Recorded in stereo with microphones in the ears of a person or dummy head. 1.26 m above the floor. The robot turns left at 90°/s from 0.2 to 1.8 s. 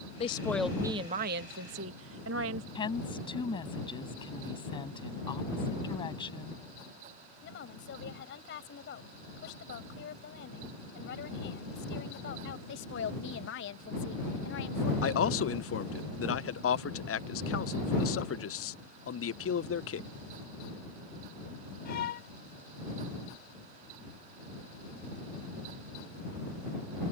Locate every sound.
0.2 s a woman speaking: 35° left; by 2.6 s 105° right
2.8 s a woman speaking: 30° left (ahead or behind)
7.4 s a woman speaking: 70° left (ahead or behind)
12.7 s a woman speaking: 70° left (ahead or behind)
15.0 s a man speaking: 70° left (ahead or behind)
21.9 s a violin: 60° left (ahead or behind)